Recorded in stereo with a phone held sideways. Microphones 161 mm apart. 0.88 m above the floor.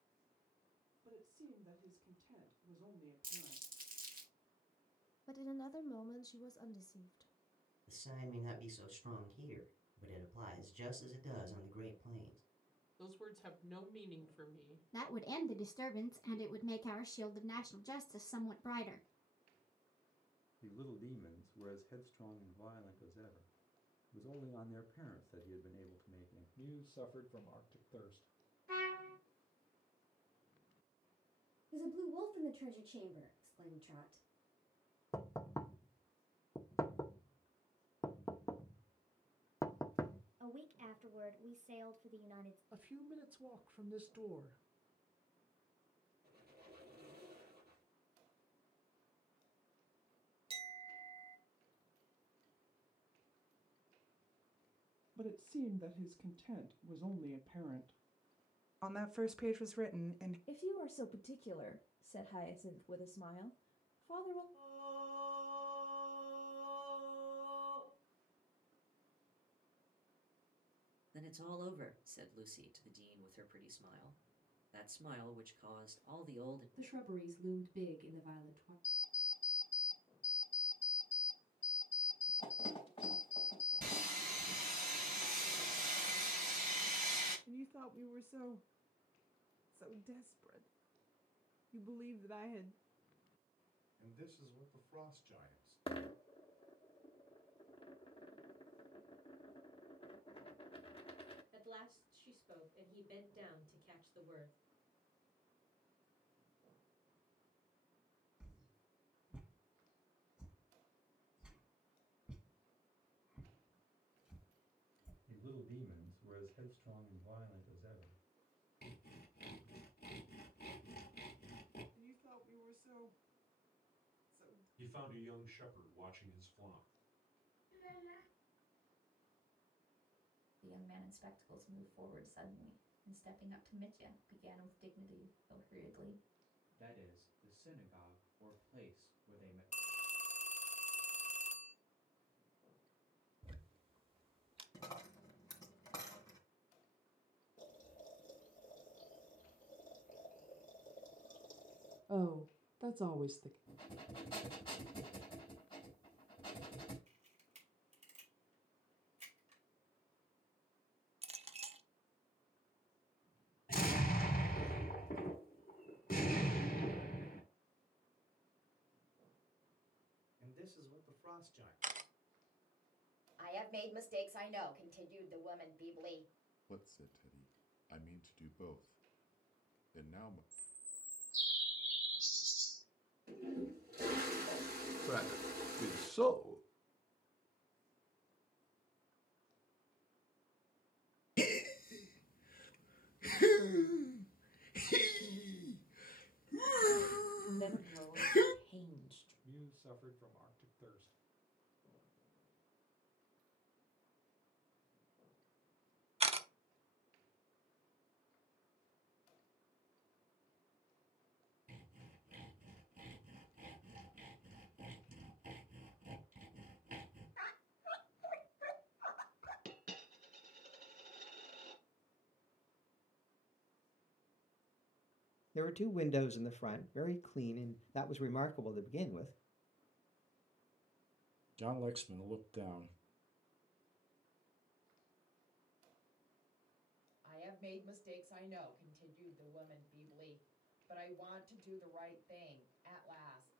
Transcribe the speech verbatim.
But it seemed that his content was only apparent. But in another moment she was undeceived. The sign may not be so strong here, but it applies just as it does on the Great Plains. Those words have no meaning for me. That would end the disturbance, and it would make our shield of national justice somewhat brighter. The little demons were as headstrong and violent as ever. It was only on their parents that he had been able to make any. Mew suffered from Arctic thirst. There's a blue wolf in the treasure chamber, exclaimed Trot. A week afterward, we sailed for the United States. A few minutes' walk from this door. But it seemed that his content was only apparent. On that first page was written, and... If you are so particular, said Hyacinth with a smile, Father will... Then it's all over, said Lucy to the Dean with her pretty smile. That smile which caused all the old... The shrubberies loomed big in the violet twilight. And you thought we were so... so desperate. You believed that I had... And this is what the frost giants... At last she spoke, and he bent down to catch the word. The little demons were as headstrong and violent as ever. And you thought we were so... so... He found a young shepherd watching his flock. The young man in spectacles moved forward suddenly, and stepping up to Mitya, began with dignity, though hurriedly. That is, the synagogue, or place where they met. Oh, that's always the case. This is what the frost giant. I have made mistakes, I know, continued the woman feebly. What, said Teddy? I mean to do both. And now... That is so. Then Rowan changed. Mew suffered from Arctic thirst. There were two windows in the front, very clean, and that was remarkable to begin with. John Lexman looked down. I have made mistakes, I know, continued the woman feebly, but I want to do the right thing, at last.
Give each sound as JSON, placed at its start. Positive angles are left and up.
{"t": 1.0, "sound": "a woman speaking", "side_deg": -55, "distance_m": 2.0}
{"t": 3.2, "sound": "crumpling", "side_deg": -60, "distance_m": 1.8}
{"t": 5.3, "sound": "a woman speaking", "side_deg": 25, "distance_m": 0.6}
{"t": 7.9, "sound": "a man speaking", "side_deg": -60, "distance_m": 4.0}
{"t": 13.0, "sound": "a woman speaking", "side_deg": 0, "distance_m": 2.0}
{"t": 14.9, "sound": "a woman speaking", "side_deg": 20, "distance_m": 0.8}
{"t": 20.6, "sound": "a man speaking", "side_deg": 20, "distance_m": 1.5}
{"t": 26.6, "sound": "a man speaking", "side_deg": 30, "distance_m": 1.1}
{"t": 28.7, "sound": "a trumpet", "side_deg": -75, "distance_m": 4.0}
{"t": 31.7, "sound": "a woman speaking", "side_deg": -35, "distance_m": 1.5}
{"t": 35.1, "sound": "knocking", "side_deg": 20, "distance_m": 0.6}
{"t": 40.4, "sound": "a woman speaking", "side_deg": -50, "distance_m": 1.2}
{"t": 42.7, "sound": "a woman speaking", "side_deg": -10, "distance_m": 1.1}
{"t": 46.2, "sound": "a squeak", "side_deg": -85, "distance_m": 5.0}
{"t": 50.5, "sound": "a clink", "side_deg": -40, "distance_m": 2.5}
{"t": 55.2, "sound": "a woman speaking", "side_deg": -30, "distance_m": 0.7}
{"t": 58.8, "sound": "a woman speaking", "side_deg": -5, "distance_m": 1.0}
{"t": 60.5, "sound": "a woman speaking", "side_deg": 40, "distance_m": 0.8}
{"t": 64.5, "sound": "singing", "side_deg": -60, "distance_m": 2.5}
{"t": 71.1, "sound": "a man speaking", "side_deg": -65, "distance_m": 1.6}
{"t": 76.8, "sound": "a woman speaking", "side_deg": -65, "distance_m": 5.0}
{"t": 78.8, "sound": "an alarm clock", "side_deg": 35, "distance_m": 3.0}
{"t": 83.8, "sound": "sawing", "side_deg": -60, "distance_m": 2.5}
{"t": 87.5, "sound": "a woman speaking", "side_deg": -10, "distance_m": 0.5}
{"t": 94.0, "sound": "a man speaking", "side_deg": -80, "distance_m": 5.0}
{"t": 95.9, "sound": "a dropped coin", "side_deg": 35, "distance_m": 0.7}
{"t": 101.5, "sound": "a woman speaking", "side_deg": -75, "distance_m": 3.5}
{"t": 108.4, "sound": "a whoosh", "side_deg": -10, "distance_m": 1.4}
{"t": 115.3, "sound": "a man speaking", "side_deg": -70, "distance_m": 4.0}
{"t": 118.8, "sound": "sawing", "side_deg": 80, "distance_m": 1.4}
{"t": 121.9, "sound": "a woman speaking", "side_deg": -70, "distance_m": 4.0}
{"t": 124.8, "sound": "a man speaking", "side_deg": -75, "distance_m": 5.5}
{"t": 127.7, "sound": "a child speaking", "side_deg": 85, "distance_m": 2.0}
{"t": 130.6, "sound": "a woman speaking", "side_deg": -80, "distance_m": 5.5}
{"t": 136.8, "sound": "a man speaking", "side_deg": -70, "distance_m": 2.5}
{"t": 139.7, "sound": "a phone ringing", "side_deg": 45, "distance_m": 0.6}
{"t": 143.4, "sound": "ticking", "side_deg": -35, "distance_m": 0.9}
{"t": 144.7, "sound": "a dropped coin", "side_deg": 25, "distance_m": 2.0}
{"t": 147.6, "sound": "boiling", "side_deg": 55, "distance_m": 2.0}
{"t": 152.1, "sound": "a woman speaking", "side_deg": -30, "distance_m": 0.7}
{"t": 153.7, "sound": "breathing", "side_deg": 30, "distance_m": 3.0}
{"t": 157.1, "sound": "a camera shutter", "side_deg": -45, "distance_m": 2.5}
{"t": 161.2, "sound": "a clink", "side_deg": -40, "distance_m": 0.5}
{"t": 163.7, "sound": "an explosion", "side_deg": 65, "distance_m": 2.5}
{"t": 170.4, "sound": "a man speaking", "side_deg": -75, "distance_m": 3.5}
{"t": 171.8, "sound": "a camera shutter", "side_deg": -55, "distance_m": 0.5}
{"t": 173.4, "sound": "a woman speaking", "side_deg": -70, "distance_m": 3.5}
{"t": 176.7, "sound": "a man speaking", "side_deg": 55, "distance_m": 0.8}
{"t": 180.5, "sound": "a bird", "side_deg": -60, "distance_m": 3.5}
{"t": 183.3, "sound": "a toilet flushing", "side_deg": -85, "distance_m": 3.5}
{"t": 185.1, "sound": "a man speaking", "side_deg": 0, "distance_m": 1.2}
{"t": 191.4, "sound": "a gasp", "side_deg": 65, "distance_m": 0.7}
{"t": 197.6, "sound": "a woman speaking", "side_deg": 35, "distance_m": 2.0}
{"t": 199.4, "sound": "a man speaking", "side_deg": -10, "distance_m": 1.7}
{"t": 206.2, "sound": "a camera shutter", "side_deg": -40, "distance_m": 0.7}
{"t": 211.7, "sound": "sawing", "side_deg": -65, "distance_m": 5.5}
{"t": 217.4, "sound": "a squeak", "side_deg": 80, "distance_m": 0.7}
{"t": 219.7, "sound": "a dropped coin", "side_deg": -60, "distance_m": 1.5}
{"t": 225.6, "sound": "a man speaking", "side_deg": 45, "distance_m": 0.6}
{"t": 231.6, "sound": "a man speaking", "side_deg": -40, "distance_m": 0.9}
{"t": 237.2, "sound": "a woman speaking", "side_deg": -65, "distance_m": 3.5}